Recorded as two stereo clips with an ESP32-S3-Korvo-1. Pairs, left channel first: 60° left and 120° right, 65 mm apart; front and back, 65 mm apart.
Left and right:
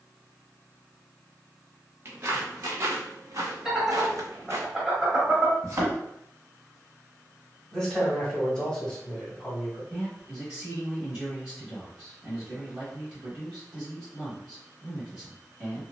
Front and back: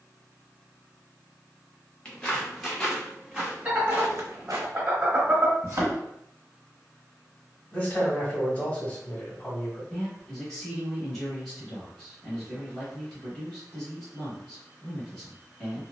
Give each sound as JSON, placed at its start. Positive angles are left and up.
{"t": 2.0, "sound": "footsteps", "azimuth_deg": -75, "distance_m": 1.3}
{"t": 3.6, "sound": "laughter", "azimuth_deg": -175, "distance_m": 1.0}
{"t": 5.6, "sound": "a thud", "azimuth_deg": -150, "distance_m": 1.2}
{"t": 7.7, "sound": "a man speaking", "azimuth_deg": 0, "distance_m": 1.3}
{"t": 9.9, "sound": "a man speaking", "azimuth_deg": -65, "distance_m": 1.1}